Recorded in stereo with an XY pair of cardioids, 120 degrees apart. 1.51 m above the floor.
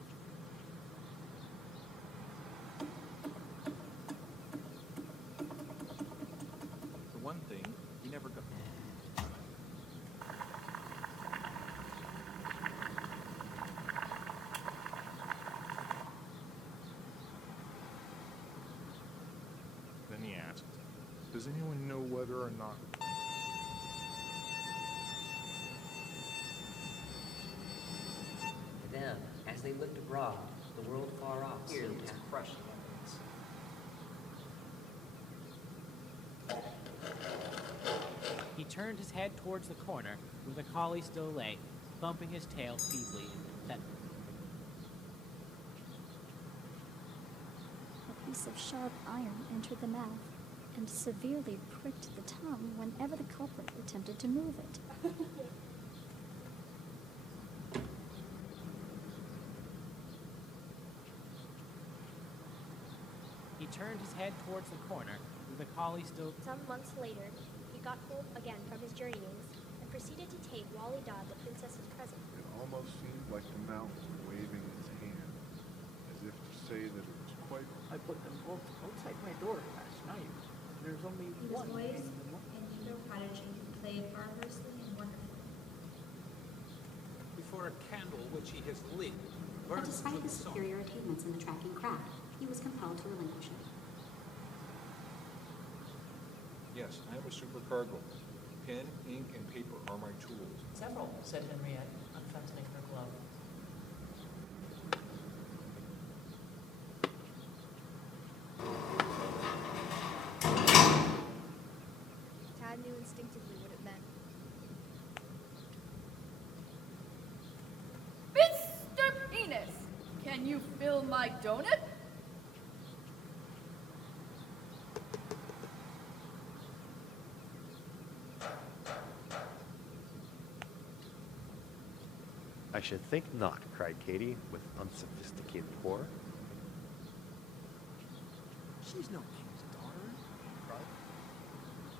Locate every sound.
2.8 s keys jangling: 20° right, 1.6 m
7.1 s a man speaking: 5° right, 1.4 m
8.5 s a drawer: 60° left, 4 m
10.2 s boiling: 60° right, 3 m
20.1 s a man speaking: 5° right, 0.7 m
23.0 s a violin: 45° left, 2 m
28.8 s a man speaking: 70° left, 4.5 m
31.7 s a man speaking: 65° left, 4 m
36.4 s dishes clattering: 65° left, 5 m
38.6 s a man speaking: 15° left, 0.7 m
42.8 s a bell: 70° left, 6.5 m
48.1 s a woman speaking: 40° right, 0.8 m
54.9 s laughter: 45° right, 1.3 m
57.7 s a door slam: 55° right, 1.7 m
63.6 s a man speaking: 15° left, 0.9 m
66.4 s a woman speaking: 25° right, 1.9 m
72.3 s a man speaking: 55° right, 1.4 m
77.9 s a man speaking: 10° right, 1.7 m
81.4 s a woman speaking: 70° left, 6 m
87.4 s a man speaking: 45° left, 2.5 m
89.8 s a woman speaking: 55° left, 3.5 m
96.7 s a man speaking: 20° right, 1.8 m
100.8 s a woman speaking: 65° left, 4.5 m
104.9 s a clap: 35° left, 0.9 m
108.6 s a sliding door: 55° left, 3.5 m
112.6 s a woman speaking: 25° right, 1.3 m
118.3 s a shout: 50° right, 2 m
124.8 s tapping: 65° left, 0.6 m
128.4 s a gunshot: 60° left, 3.5 m
132.7 s a man speaking: 65° left, 0.5 m
138.8 s a man speaking: 30° left, 0.7 m